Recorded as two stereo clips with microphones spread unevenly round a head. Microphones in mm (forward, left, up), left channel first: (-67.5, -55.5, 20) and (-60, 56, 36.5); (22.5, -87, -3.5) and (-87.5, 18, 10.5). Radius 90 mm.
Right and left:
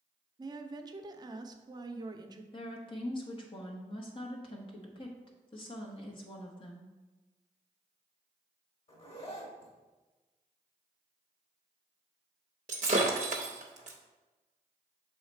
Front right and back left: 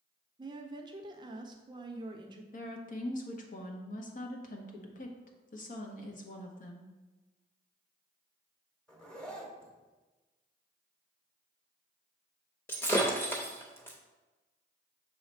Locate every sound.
0.4 s a woman speaking: 95° left, 0.6 m
2.5 s a woman speaking: 60° right, 1.0 m
8.9 s a zipper: 130° right, 1.2 m
12.7 s breaking glass: 35° left, 0.5 m